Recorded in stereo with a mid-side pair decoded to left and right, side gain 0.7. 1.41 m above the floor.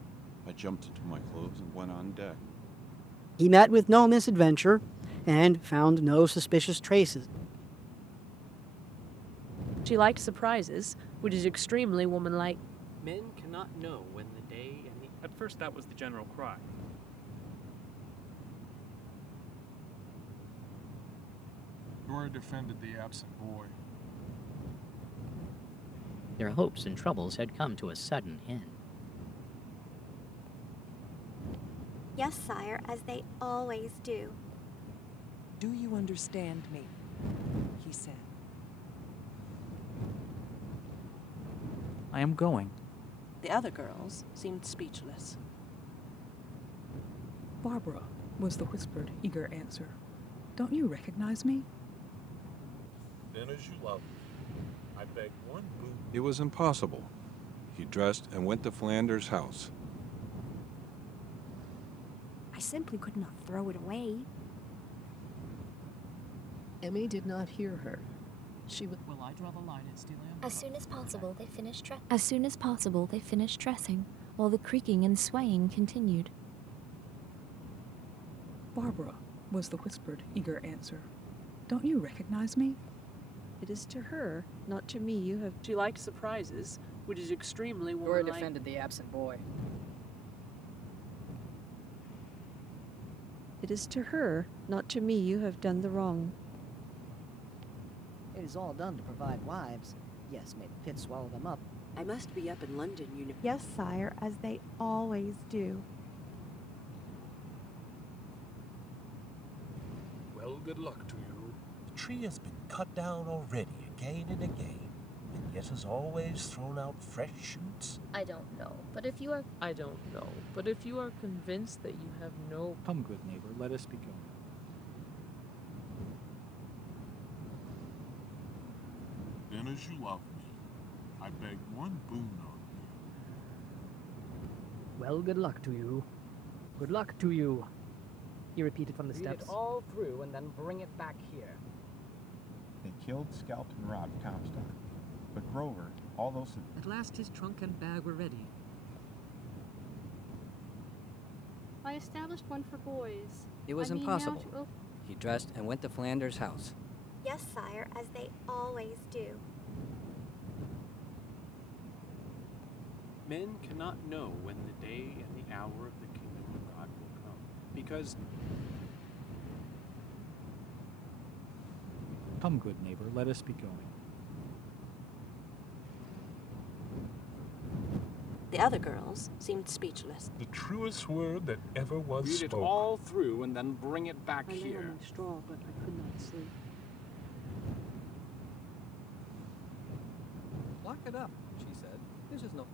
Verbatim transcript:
I jumped into my clothes and went on deck. He met with no misadventure and found no suspicious traces. She liked surprises, which is extremely womanlike. Men cannot know when the day and the... At first that was the general cry. Dora defended the absent boy. Their hopes and troubles had come to a sudden end. Yes, sire, as they always do. Do you understand me? He said. I am going. The other girls seemed speechless. Barbara, was the whispered, eager answer. Don't you recognize me? Then as you love me, I begged one boot. It was impossible. He dressed and went to Flanders' house. I simply could not throw it away. Emmy did not hear her. She would. Will I draw the line at stealing? As soon as possible, they finished dressing. As soon as possible, they finished dressing, while the creaking and swaying continued. Barbara, was the whispered, eager answer. Don't you recognize me? It is to her, not to me, you have... She liked surprises, which is extremely womanlike. Dora defended the absent boy. It is to her, not to me, you have done the wrong. It is all done to provide wives. Yes, may the pit swallow them up. I must be up in London, you know. Yes, sire, as they always do. Well, good luck to you. The tree has been cut down already, again and again, and yet has always thrown out fresh shoots. I don't know, but if you are... I don't know, but if you are convinced that you have no... Come, good neighbor, let us be going. Then as you love me, I beg one boon on you. Well, good luck to you. Good luck to you. He repeated from the Read steps. Read it all through and then bring it back here. They killed, scalped, and robbed Comstock. But Grover, all those... At last his trunk and bag were ready. I established one for boys. It was I impossible. Mean, he dressed and went to Flanders' house. Yes, sire, as they always do. Men cannot know when the day and the hour of the kingdom of God will come, because... Come, good neighbor, let us be going. The other girls seemed speechless. The truest word that ever was Read spoke. Read it all through and then bring it back I here. I lay on my straw, but I could not sleep. Lock it up, she said. This is no...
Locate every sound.
0.5 s a man speaking: 20° right
3.4 s a man speaking: 5° right
9.9 s a woman speaking: 45° right
13.0 s a man speaking: 55° right
15.2 s a man speaking: 55° right
22.1 s a man speaking: 50° right
26.4 s a man speaking: 10° left
32.2 s a woman speaking: 20° left
35.5 s a woman speaking: 60° left
42.1 s a man speaking: 35° left
43.4 s a woman speaking: 30° left
47.6 s a woman speaking: 15° left
53.3 s a man speaking: 70° right
56.1 s a man speaking: 50° right
62.5 s a woman speaking: 25° left
66.8 s a woman speaking: 15° left
69.1 s a woman speaking: 60° right
70.4 s a woman speaking: 30° right
72.1 s a woman speaking: 60° right
78.8 s a woman speaking: 10° right
83.6 s a woman speaking: straight ahead
85.6 s a woman speaking: 5° right
88.0 s a man speaking: 60° right
93.6 s a woman speaking: 25° right
98.3 s a man speaking: 25° right
102.0 s a woman speaking: 10° left
103.4 s a woman speaking: 15° left
110.3 s a man speaking: straight ahead
111.9 s a man speaking: 10° right
118.1 s a woman speaking: 5° left
119.6 s a woman speaking: 15° left
122.8 s a man speaking: 35° right
129.5 s a man speaking: 25° left
135.0 s a man speaking: 50° right
139.1 s a man speaking: 15° left
142.8 s a man speaking: 10° left
146.8 s a man speaking: 70° right
151.8 s a woman speaking: 5° right
153.7 s a man speaking: 25° left
157.2 s a woman speaking: 15° left
163.2 s a man speaking: 40° left
172.4 s a man speaking: 65° right
178.5 s a woman speaking: 40° left
180.4 s a man speaking: 25° left
182.2 s a man speaking: 45° left
184.5 s a woman speaking: 25° right
190.8 s a man speaking: 55° left